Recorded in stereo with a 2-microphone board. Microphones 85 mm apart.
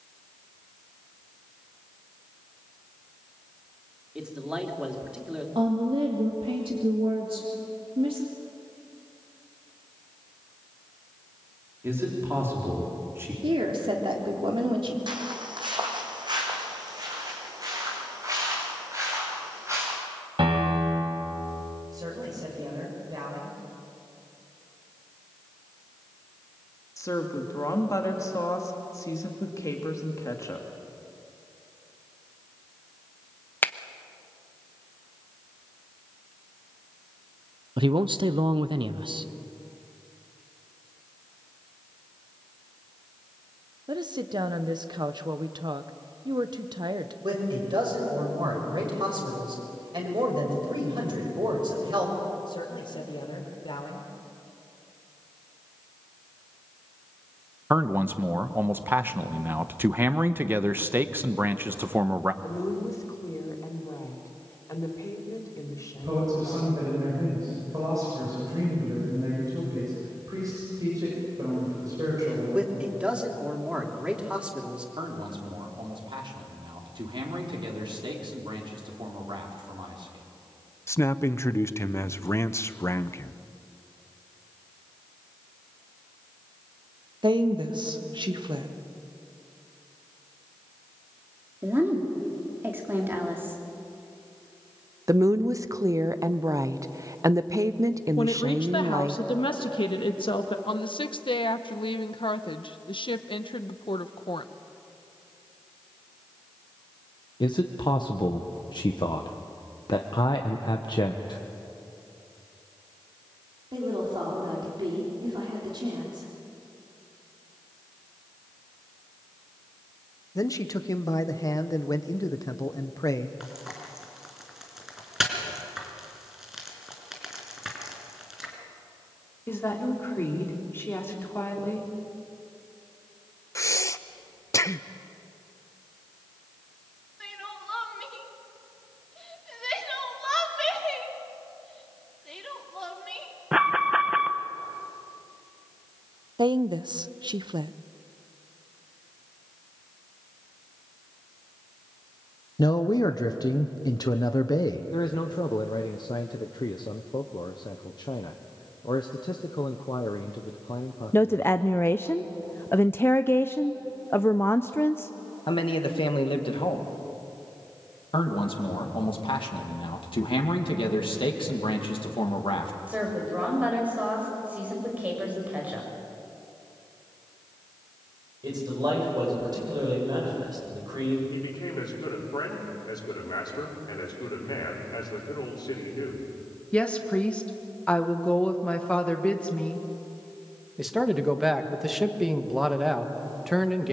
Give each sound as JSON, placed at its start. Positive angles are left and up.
{"t": 4.2, "sound": "a man speaking", "side_deg": -10, "distance_m": 3.5}
{"t": 5.5, "sound": "a woman speaking", "side_deg": -80, "distance_m": 2.0}
{"t": 11.8, "sound": "a man speaking", "side_deg": -30, "distance_m": 4.0}
{"t": 13.4, "sound": "a woman speaking", "side_deg": -75, "distance_m": 3.0}
{"t": 15.1, "sound": "footsteps", "side_deg": -60, "distance_m": 3.0}
{"t": 20.4, "sound": "a piano", "side_deg": -80, "distance_m": 5.0}
{"t": 21.9, "sound": "a man speaking", "side_deg": -45, "distance_m": 8.0}
{"t": 27.0, "sound": "a woman speaking", "side_deg": 35, "distance_m": 2.5}
{"t": 33.6, "sound": "a finger snap", "side_deg": 20, "distance_m": 0.8}
{"t": 37.8, "sound": "a man speaking", "side_deg": -70, "distance_m": 0.8}
{"t": 43.9, "sound": "a woman speaking", "side_deg": -55, "distance_m": 1.2}
{"t": 47.2, "sound": "a man speaking", "side_deg": -60, "distance_m": 6.0}
{"t": 52.5, "sound": "a man speaking", "side_deg": 65, "distance_m": 4.5}
{"t": 57.7, "sound": "a man speaking", "side_deg": -25, "distance_m": 1.0}
{"t": 62.4, "sound": "a woman speaking", "side_deg": 40, "distance_m": 3.5}
{"t": 66.0, "sound": "a man speaking", "side_deg": -40, "distance_m": 7.0}
{"t": 72.5, "sound": "a man speaking", "side_deg": -15, "distance_m": 3.0}
{"t": 75.0, "sound": "a man speaking", "side_deg": -65, "distance_m": 4.0}
{"t": 80.9, "sound": "a man speaking", "side_deg": 30, "distance_m": 0.8}
{"t": 87.2, "sound": "a woman speaking", "side_deg": -65, "distance_m": 1.9}
{"t": 91.6, "sound": "a woman speaking", "side_deg": -25, "distance_m": 3.0}
{"t": 95.1, "sound": "a woman speaking", "side_deg": -40, "distance_m": 0.8}
{"t": 98.2, "sound": "a woman speaking", "side_deg": 75, "distance_m": 1.8}
{"t": 100.7, "sound": "a woman speaking", "side_deg": 70, "distance_m": 1.1}
{"t": 107.4, "sound": "a man speaking", "side_deg": 60, "distance_m": 1.0}
{"t": 113.7, "sound": "a woman speaking", "side_deg": -60, "distance_m": 4.5}
{"t": 120.3, "sound": "a man speaking", "side_deg": 40, "distance_m": 1.2}
{"t": 123.4, "sound": "frying", "side_deg": -5, "distance_m": 4.0}
{"t": 129.5, "sound": "a woman speaking", "side_deg": 25, "distance_m": 3.5}
{"t": 133.6, "sound": "breathing", "side_deg": 35, "distance_m": 0.6}
{"t": 137.2, "sound": "crying", "side_deg": 5, "distance_m": 2.5}
{"t": 143.5, "sound": "an alarm", "side_deg": -10, "distance_m": 1.1}
{"t": 146.4, "sound": "a woman speaking", "side_deg": -60, "distance_m": 0.5}
{"t": 152.6, "sound": "a man speaking", "side_deg": 50, "distance_m": 1.0}
{"t": 154.9, "sound": "a man speaking", "side_deg": 55, "distance_m": 1.0}
{"t": 161.1, "sound": "a woman speaking", "side_deg": 25, "distance_m": 0.6}
{"t": 165.5, "sound": "a man speaking", "side_deg": 80, "distance_m": 2.0}
{"t": 168.1, "sound": "a man speaking", "side_deg": 80, "distance_m": 2.5}
{"t": 172.9, "sound": "a woman speaking", "side_deg": -20, "distance_m": 6.5}
{"t": 178.4, "sound": "a man speaking", "side_deg": -50, "distance_m": 8.5}
{"t": 181.3, "sound": "a man speaking", "side_deg": 55, "distance_m": 4.5}
{"t": 186.7, "sound": "a woman speaking", "side_deg": 15, "distance_m": 1.5}
{"t": 190.8, "sound": "a man speaking", "side_deg": 0, "distance_m": 1.7}